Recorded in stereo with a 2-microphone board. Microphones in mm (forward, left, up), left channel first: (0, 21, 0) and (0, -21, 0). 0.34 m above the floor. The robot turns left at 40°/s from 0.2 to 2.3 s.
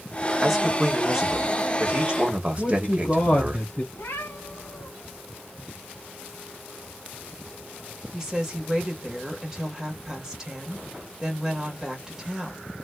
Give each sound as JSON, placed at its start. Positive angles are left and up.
{"t": 0.4, "sound": "a man speaking", "azimuth_deg": 0, "distance_m": 1.0}
{"t": 2.6, "sound": "a man speaking", "side_deg": 40, "distance_m": 1.5}
{"t": 3.9, "sound": "a cat meowing", "side_deg": 70, "distance_m": 1.5}
{"t": 8.1, "sound": "a woman speaking", "side_deg": -15, "distance_m": 1.2}